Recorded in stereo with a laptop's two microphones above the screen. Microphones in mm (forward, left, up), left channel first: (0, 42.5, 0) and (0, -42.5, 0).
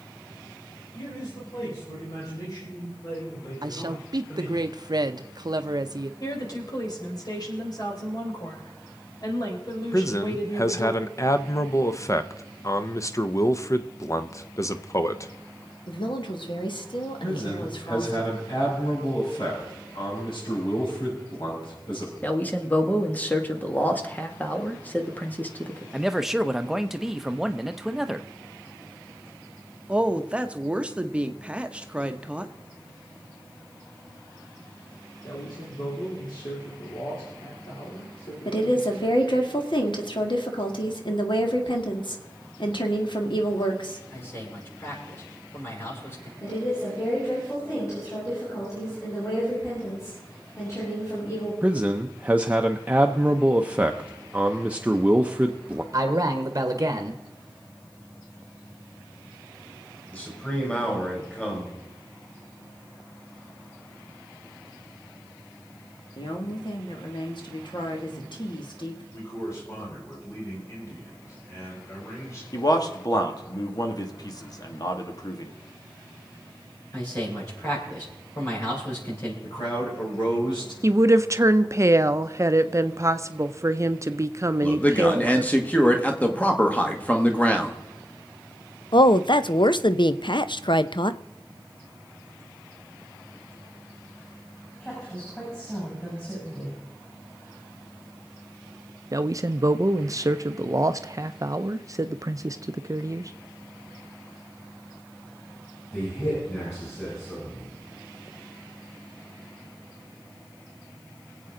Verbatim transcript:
Here is the place where imagination play I shall beat the great Fred, clever as he is. Here the two policemen stationed themselves in one corner, and Link and Lucian Prison waited near has had an admirable effect on Mister Wilfrid Blunt as a poet. The village was very still, and the air was frosty. Has had an admirable effect on Mister Wilfrid Blunt as a... Shall we send Bobo in search of the lost half hour? Said the princess to the... I'm never sure what I'm going to be from one minute to another. Oh, that's worse than being patched, cried Tot. Shall we send Bobo in search of the lost half hour? But it is a very dreadful thing to throw difficulties in the way of repentance and turning from evil works. I say much practice. When my house was But it is a very dreadful thing to throw difficulties in the way of repentance and turning from evil. Prison has had an admirable effect on Mister Wilfrid Blunt. I rang the bell again. The supreme hour had come. The only thing that remains to be tried is a tease deep. We corresponded with leading Indians and arranged... He watched Blount move one of his pieces and nodded approvingly. I say much practice, for my house was continued. The crowd arose. He would have turned pale had it been possible for him to become a... Load the gun and secure it at the proper height from the ground. Oh, that's worse than being patched, cried Tot. Cat was quite silent uncertainty. Shall we send Bobo in search of the lost half hour? Said the princess to the courtiers. They hit, Naxos said suddenly.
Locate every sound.
0.9 s a man speaking: 55° left (ahead or behind), 4.5 m; by 4.6 s 40° left (ahead or behind), 2.5 m
3.6 s a woman speaking: 55° right (ahead or behind), 0.5 m
6.2 s a woman speaking: 50° left (ahead or behind), 4 m
9.9 s a man speaking: 40° left (ahead or behind), 0.7 m
15.9 s a woman speaking: 70° left (ahead or behind), 1.8 m
17.2 s a man speaking: 80° left, 6 m
22.2 s a man speaking: 20° left (ahead or behind), 2.0 m
25.9 s a man speaking: 5° right (ahead or behind), 0.6 m
29.9 s a woman speaking: 15° right (ahead or behind), 0.8 m
35.2 s a man speaking: 60° left (ahead or behind), 3 m
38.5 s a woman speaking: 70° left (ahead or behind), 1.7 m
44.1 s a man speaking: 35° left (ahead or behind), 6.5 m
46.4 s a woman speaking: 40° left (ahead or behind), 7.5 m
51.6 s a man speaking: 15° right (ahead or behind), 0.6 m
55.9 s a man speaking: 40° right (ahead or behind), 0.9 m
60.1 s a man speaking: 15° left (ahead or behind), 3.5 m
66.2 s a woman speaking: 65° left (ahead or behind), 2 m
69.1 s a man speaking: 40° left (ahead or behind), 5 m
72.5 s a man speaking: 50° left (ahead or behind), 2 m
76.9 s a man speaking: 40° left (ahead or behind), 5 m
79.4 s a man speaking: 65° left (ahead or behind), 5 m
80.8 s a woman speaking: 35° right (ahead or behind), 0.5 m
84.6 s a man speaking: 20° left (ahead or behind), 1.3 m
88.9 s a woman speaking: 70° left (ahead or behind), 0.6 m
94.8 s a woman speaking: 25° left (ahead or behind), 6.5 m
99.1 s a man speaking: 40° right (ahead or behind), 0.6 m
105.9 s a man speaking: 30° left (ahead or behind), 8 m